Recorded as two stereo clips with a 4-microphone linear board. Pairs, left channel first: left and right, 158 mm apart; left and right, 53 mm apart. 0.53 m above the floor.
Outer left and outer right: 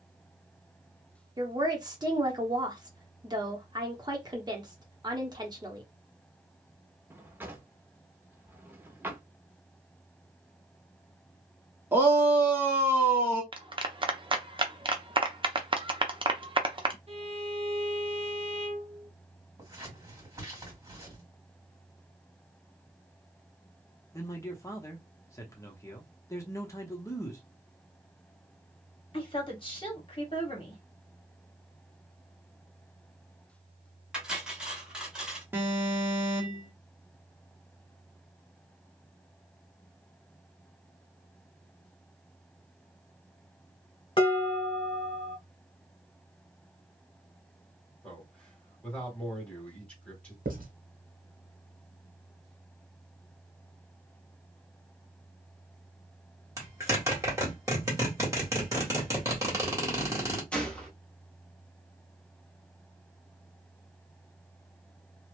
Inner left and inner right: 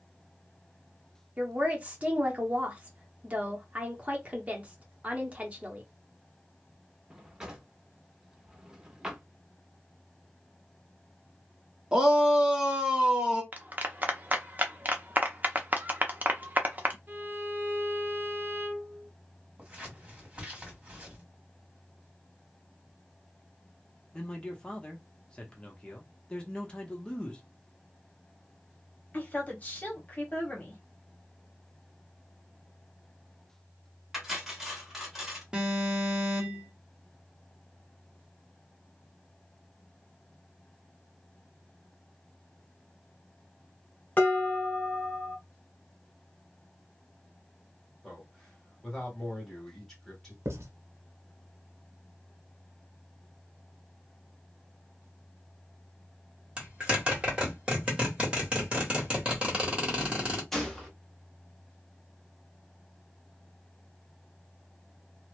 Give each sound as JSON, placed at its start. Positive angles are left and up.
{"t": 1.4, "sound": "a woman speaking", "side_deg": -30, "distance_m": 0.9}
{"t": 7.1, "sound": "a drawer", "side_deg": -15, "distance_m": 0.7}
{"t": 11.9, "sound": "a shout", "side_deg": -15, "distance_m": 1.0}
{"t": 13.5, "sound": "a clap", "side_deg": -35, "distance_m": 0.5}
{"t": 17.1, "sound": "a violin", "side_deg": -40, "distance_m": 0.7}
{"t": 19.6, "sound": "scissors", "side_deg": -20, "distance_m": 1.8}
{"t": 24.1, "sound": "a man speaking", "side_deg": 20, "distance_m": 0.8}
{"t": 29.1, "sound": "a woman speaking", "side_deg": 35, "distance_m": 1.2}
{"t": 34.1, "sound": "cutlery clinking", "side_deg": -5, "distance_m": 1.1}
{"t": 35.5, "sound": "an alarm", "side_deg": -15, "distance_m": 1.0}
{"t": 44.2, "sound": "dishes clattering", "side_deg": 35, "distance_m": 1.4}
{"t": 48.0, "sound": "a man speaking", "side_deg": 10, "distance_m": 1.7}
{"t": 50.5, "sound": "writing", "side_deg": -65, "distance_m": 0.8}
{"t": 56.6, "sound": "a zipper", "side_deg": -20, "distance_m": 1.5}
{"t": 60.5, "sound": "a gunshot", "side_deg": 5, "distance_m": 0.9}